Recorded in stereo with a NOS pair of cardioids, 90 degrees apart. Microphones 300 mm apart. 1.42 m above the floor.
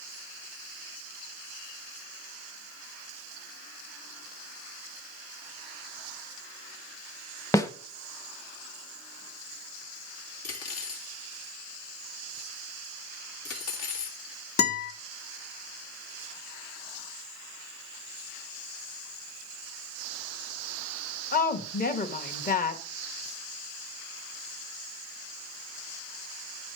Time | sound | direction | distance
7.5 | a snare drum | 10° left | 1.3 m
10.4 | cutlery clinking | 55° left | 2.0 m
14.6 | a guitar | 50° left | 2 m
21.3 | a woman speaking | 30° left | 1.7 m